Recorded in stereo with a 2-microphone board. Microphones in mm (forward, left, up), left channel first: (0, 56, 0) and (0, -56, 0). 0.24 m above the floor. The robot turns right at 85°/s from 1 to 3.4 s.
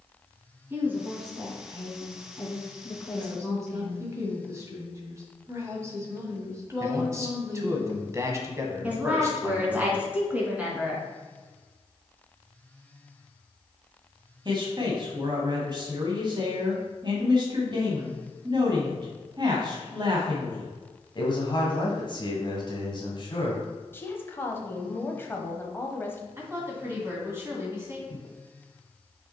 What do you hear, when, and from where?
0.7 s a woman speaking: 20° right, 1.9 m; by 4.1 s 175° right, 1.9 m
3.1 s a woman speaking: 15° right (ahead or behind), 1.5 m; by 7.8 s 25° right (ahead or behind), 1.5 m
6.8 s a man speaking: 25° right (ahead or behind), 1.3 m
8.8 s a woman speaking: 15° right (ahead or behind), 1.9 m
14.4 s a man speaking: 40° right (ahead or behind), 1.5 m
21.1 s a man speaking: 40° left (ahead or behind), 2 m
23.9 s a woman speaking: 20° left (ahead or behind), 1.0 m
26.4 s a woman speaking: 20° right (ahead or behind), 2 m
28.1 s footsteps: 15° left (ahead or behind), 2.5 m